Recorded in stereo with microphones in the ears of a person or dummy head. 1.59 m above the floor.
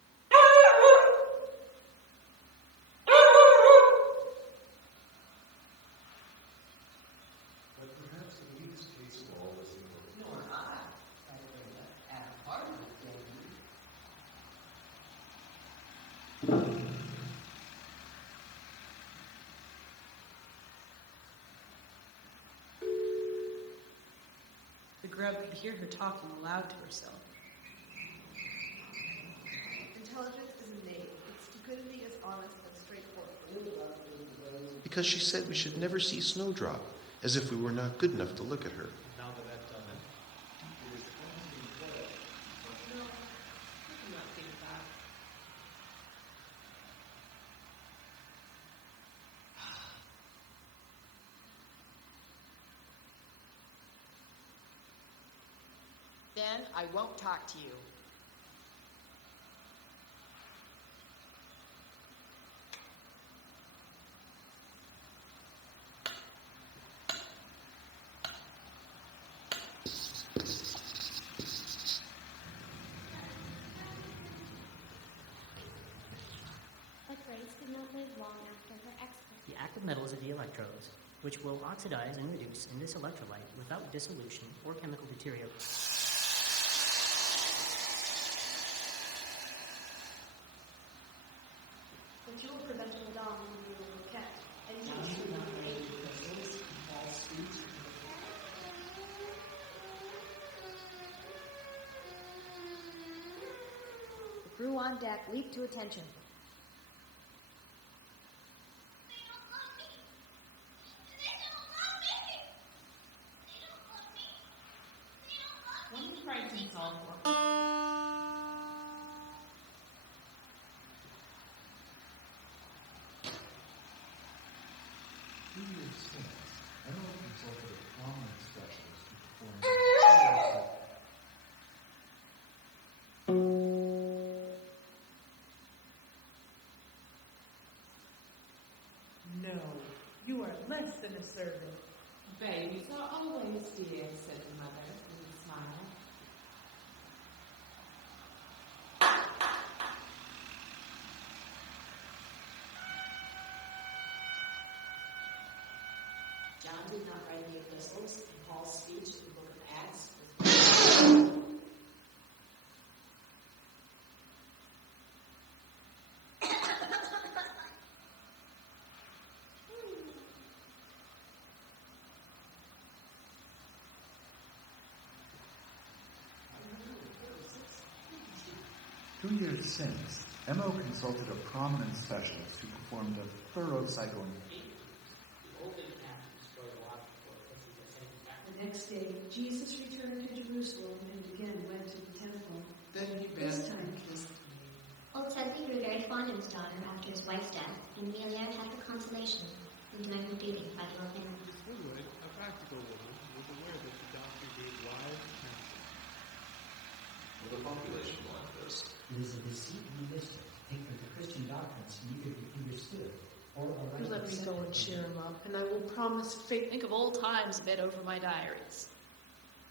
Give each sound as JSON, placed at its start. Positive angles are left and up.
{"t": 0.3, "sound": "a dog barking", "side_deg": -30, "distance_m": 1.7}
{"t": 7.8, "sound": "a man speaking", "side_deg": -75, "distance_m": 1.8}
{"t": 10.1, "sound": "a woman speaking", "side_deg": -45, "distance_m": 4.0}
{"t": 16.4, "sound": "a piano", "side_deg": 20, "distance_m": 0.5}
{"t": 22.8, "sound": "a ringtone", "side_deg": 5, "distance_m": 1.1}
{"t": 25.0, "sound": "a woman speaking", "side_deg": -65, "distance_m": 1.1}
{"t": 27.3, "sound": "a squeak", "side_deg": -70, "distance_m": 4.5}
{"t": 29.9, "sound": "a woman speaking", "side_deg": -65, "distance_m": 1.9}
{"t": 33.4, "sound": "a man speaking", "side_deg": -45, "distance_m": 3.0}
{"t": 34.9, "sound": "a man speaking", "side_deg": 0, "distance_m": 0.7}
{"t": 39.0, "sound": "a man speaking", "side_deg": 5, "distance_m": 1.5}
{"t": 40.8, "sound": "a man speaking", "side_deg": -60, "distance_m": 4.0}
{"t": 42.8, "sound": "a woman speaking", "side_deg": -40, "distance_m": 1.7}
{"t": 49.5, "sound": "breathing", "side_deg": -70, "distance_m": 1.6}
{"t": 56.4, "sound": "a woman speaking", "side_deg": 70, "distance_m": 0.6}
{"t": 62.7, "sound": "tapping", "side_deg": 35, "distance_m": 1.0}
{"t": 66.0, "sound": "a clunk", "side_deg": -25, "distance_m": 0.9}
{"t": 69.8, "sound": "writing", "side_deg": -25, "distance_m": 0.6}
{"t": 72.4, "sound": "a child speaking", "side_deg": -85, "distance_m": 4.5}
{"t": 74.8, "sound": "footsteps", "side_deg": -65, "distance_m": 4.0}
{"t": 77.1, "sound": "a woman speaking", "side_deg": 35, "distance_m": 0.8}
{"t": 79.5, "sound": "a man speaking", "side_deg": -50, "distance_m": 0.7}
{"t": 85.6, "sound": "a hiss", "side_deg": -75, "distance_m": 2.5}
{"t": 92.3, "sound": "a woman speaking", "side_deg": -15, "distance_m": 3.0}
{"t": 94.8, "sound": "a woman speaking", "side_deg": -60, "distance_m": 3.5}
{"t": 98.0, "sound": "a squeak", "side_deg": -5, "distance_m": 3.5}
{"t": 104.5, "sound": "a woman speaking", "side_deg": 20, "distance_m": 0.5}
{"t": 109.1, "sound": "crying", "side_deg": -45, "distance_m": 2.5}
{"t": 115.9, "sound": "a woman speaking", "side_deg": 5, "distance_m": 1.8}
{"t": 117.2, "sound": "a guitar", "side_deg": -70, "distance_m": 2.0}
{"t": 123.2, "sound": "a gunshot", "side_deg": -30, "distance_m": 1.9}
{"t": 125.5, "sound": "a man speaking", "side_deg": 15, "distance_m": 2.0}
{"t": 129.6, "sound": "a baby crying", "side_deg": 25, "distance_m": 2.0}
{"t": 133.3, "sound": "a guitar", "side_deg": 30, "distance_m": 0.8}
{"t": 139.2, "sound": "a woman speaking", "side_deg": 15, "distance_m": 1.3}
{"t": 142.3, "sound": "a woman speaking", "side_deg": -70, "distance_m": 1.3}
{"t": 149.0, "sound": "a clap", "side_deg": -25, "distance_m": 0.8}
{"t": 152.8, "sound": "a trumpet", "side_deg": -35, "distance_m": 0.8}
{"t": 156.6, "sound": "a woman speaking", "side_deg": -75, "distance_m": 3.5}
{"t": 160.4, "sound": "a scream", "side_deg": -65, "distance_m": 1.6}
{"t": 166.4, "sound": "a cough", "side_deg": -45, "distance_m": 1.0}
{"t": 169.7, "sound": "a child speaking", "side_deg": -20, "distance_m": 1.6}
{"t": 176.5, "sound": "a man speaking", "side_deg": -65, "distance_m": 4.0}
{"t": 179.2, "sound": "a man speaking", "side_deg": -15, "distance_m": 1.1}
{"t": 184.4, "sound": "a man speaking", "side_deg": -35, "distance_m": 4.5}
{"t": 188.4, "sound": "a woman speaking", "side_deg": -75, "distance_m": 2.5}
{"t": 192.9, "sound": "a woman speaking", "side_deg": 75, "distance_m": 1.8}
{"t": 195.1, "sound": "a woman speaking", "side_deg": -70, "distance_m": 3.0}
{"t": 201.4, "sound": "a man speaking", "side_deg": 45, "distance_m": 0.7}
{"t": 207.4, "sound": "a man speaking", "side_deg": -60, "distance_m": 5.0}
{"t": 209.1, "sound": "a man speaking", "side_deg": -40, "distance_m": 3.5}
{"t": 214.0, "sound": "a woman speaking", "side_deg": 25, "distance_m": 1.1}
{"t": 216.7, "sound": "a woman speaking", "side_deg": -70, "distance_m": 0.9}